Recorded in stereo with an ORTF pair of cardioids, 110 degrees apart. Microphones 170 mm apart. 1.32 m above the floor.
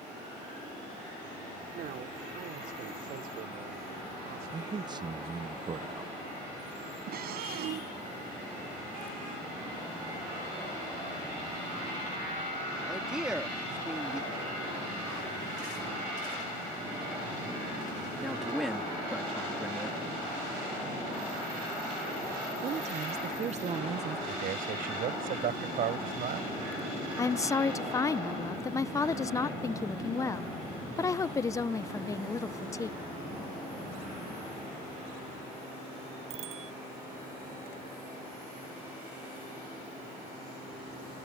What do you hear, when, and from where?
1.7 s a man speaking: 65° right; by 5.5 s 80° right
4.5 s a man speaking: 25° right
7.1 s a scream: 65° right
12.9 s a man speaking: 5° right
18.1 s a man speaking: straight ahead
22.6 s a woman speaking: 40° right
24.3 s a man speaking: 55° right
27.2 s a woman speaking: 20° left
36.3 s a bicycle bell: 40° right